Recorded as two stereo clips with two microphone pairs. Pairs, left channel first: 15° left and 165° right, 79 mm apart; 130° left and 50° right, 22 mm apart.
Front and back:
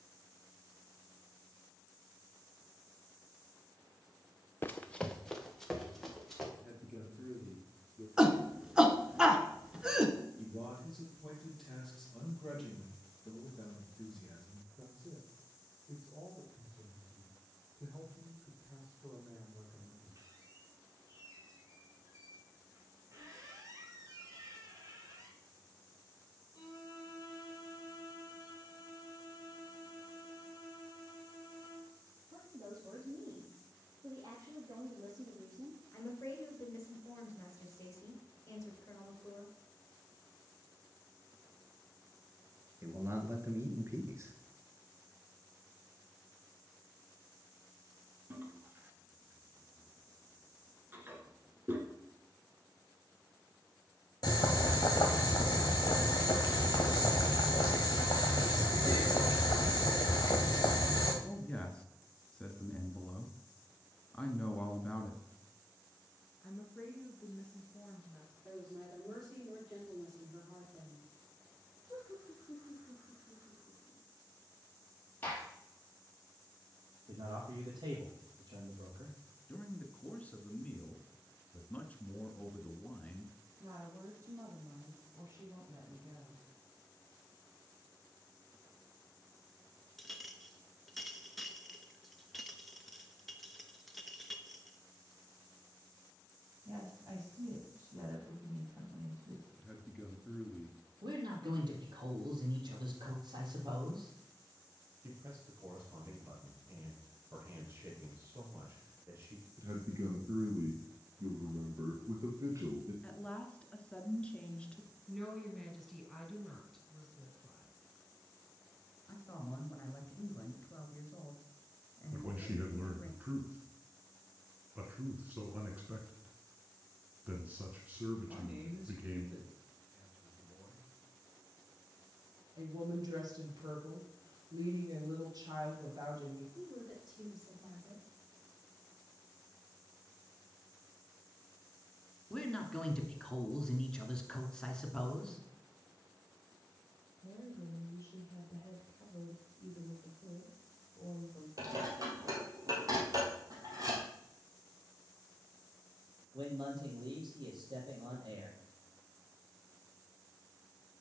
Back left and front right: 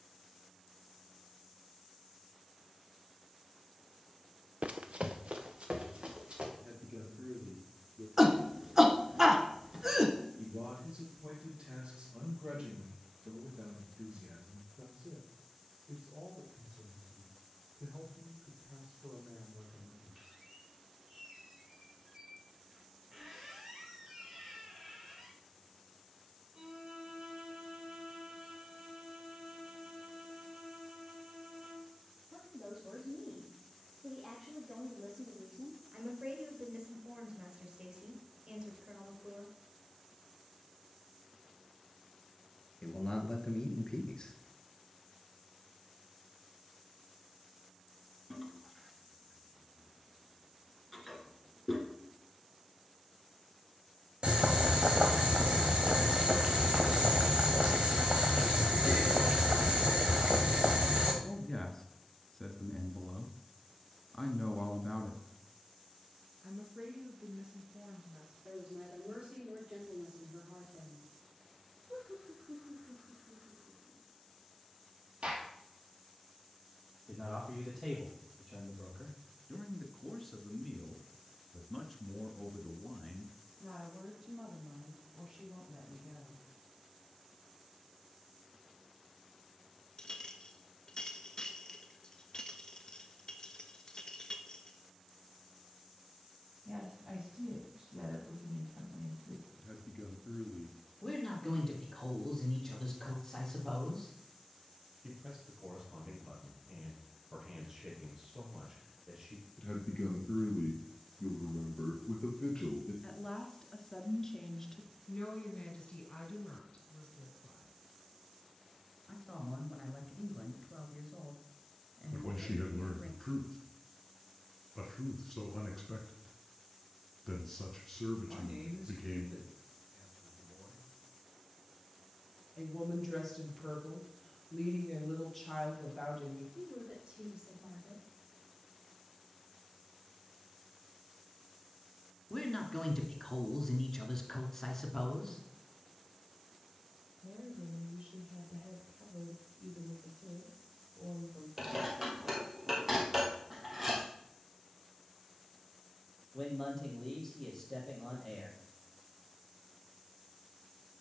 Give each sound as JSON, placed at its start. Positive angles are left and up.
{"t": 4.6, "sound": "running footsteps", "azimuth_deg": -45, "distance_m": 0.5}
{"t": 6.6, "sound": "a man speaking", "azimuth_deg": -80, "distance_m": 3.5}
{"t": 8.2, "sound": "a shout", "azimuth_deg": -95, "distance_m": 1.3}
{"t": 10.4, "sound": "a man speaking", "azimuth_deg": -75, "distance_m": 4.0}
{"t": 14.8, "sound": "a man speaking", "azimuth_deg": -85, "distance_m": 5.0}
{"t": 20.1, "sound": "a squeak", "azimuth_deg": -115, "distance_m": 2.5}
{"t": 26.6, "sound": "a violin", "azimuth_deg": -20, "distance_m": 1.8}
{"t": 32.3, "sound": "a woman speaking", "azimuth_deg": -125, "distance_m": 3.5}
{"t": 35.9, "sound": "a woman speaking", "azimuth_deg": -30, "distance_m": 2.5}
{"t": 42.8, "sound": "a man speaking", "azimuth_deg": 155, "distance_m": 1.5}
{"t": 48.3, "sound": "a toilet flushing", "azimuth_deg": -145, "distance_m": 1.5}
{"t": 54.2, "sound": "boiling", "azimuth_deg": -20, "distance_m": 1.9}
{"t": 61.2, "sound": "a man speaking", "azimuth_deg": 80, "distance_m": 1.2}
{"t": 66.4, "sound": "a woman speaking", "azimuth_deg": -60, "distance_m": 1.5}
{"t": 68.4, "sound": "a woman speaking", "azimuth_deg": -85, "distance_m": 4.5}
{"t": 71.9, "sound": "laughter", "azimuth_deg": -55, "distance_m": 4.0}
{"t": 75.2, "sound": "a gunshot", "azimuth_deg": -50, "distance_m": 2.5}
{"t": 77.1, "sound": "a man speaking", "azimuth_deg": -145, "distance_m": 3.5}
{"t": 79.5, "sound": "a man speaking", "azimuth_deg": 55, "distance_m": 1.1}
{"t": 83.6, "sound": "a woman speaking", "azimuth_deg": -115, "distance_m": 3.0}
{"t": 90.0, "sound": "a clink", "azimuth_deg": 100, "distance_m": 0.9}
{"t": 96.7, "sound": "a woman speaking", "azimuth_deg": -110, "distance_m": 4.5}
{"t": 99.6, "sound": "a man speaking", "azimuth_deg": 100, "distance_m": 1.3}
{"t": 101.0, "sound": "a man speaking", "azimuth_deg": -155, "distance_m": 3.0}
{"t": 105.0, "sound": "a man speaking", "azimuth_deg": -110, "distance_m": 3.5}
{"t": 109.6, "sound": "a man speaking", "azimuth_deg": 160, "distance_m": 1.7}
{"t": 113.0, "sound": "a woman speaking", "azimuth_deg": 80, "distance_m": 1.2}
{"t": 115.1, "sound": "a woman speaking", "azimuth_deg": 105, "distance_m": 2.5}
{"t": 119.1, "sound": "a man speaking", "azimuth_deg": 45, "distance_m": 1.5}
{"t": 122.1, "sound": "a man speaking", "azimuth_deg": -165, "distance_m": 1.2}
{"t": 128.3, "sound": "a man speaking", "azimuth_deg": -90, "distance_m": 3.0}
{"t": 132.6, "sound": "a woman speaking", "azimuth_deg": -145, "distance_m": 3.0}
{"t": 136.5, "sound": "a woman speaking", "azimuth_deg": -85, "distance_m": 5.0}
{"t": 142.3, "sound": "a man speaking", "azimuth_deg": 80, "distance_m": 1.5}
{"t": 147.2, "sound": "a woman speaking", "azimuth_deg": -35, "distance_m": 2.5}
{"t": 151.6, "sound": "dishes clattering", "azimuth_deg": -130, "distance_m": 2.5}
{"t": 156.3, "sound": "a man speaking", "azimuth_deg": -150, "distance_m": 3.5}